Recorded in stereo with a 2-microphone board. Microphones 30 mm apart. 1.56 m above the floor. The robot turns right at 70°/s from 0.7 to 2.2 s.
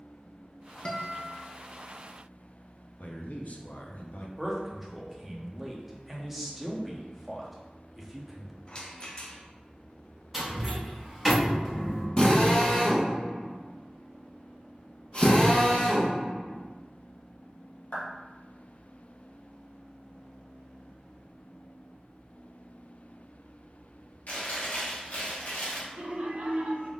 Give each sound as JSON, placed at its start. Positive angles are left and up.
{"t": 0.8, "sound": "a guitar", "azimuth_deg": 150, "distance_m": 0.5}
{"t": 3.0, "sound": "a man speaking", "side_deg": 60, "distance_m": 0.6}
{"t": 4.4, "sound": "a man speaking", "side_deg": -5, "distance_m": 0.9}
{"t": 8.7, "sound": "a rattle", "side_deg": 30, "distance_m": 0.5}
{"t": 10.3, "sound": "a door slam", "side_deg": -10, "distance_m": 1.4}
{"t": 12.2, "sound": "a drill", "side_deg": 35, "distance_m": 1.0}
{"t": 17.9, "sound": "a clap", "side_deg": 65, "distance_m": 1.1}
{"t": 24.3, "sound": "chewing", "side_deg": 60, "distance_m": 1.2}
{"t": 25.9, "sound": "laughter", "side_deg": -55, "distance_m": 0.8}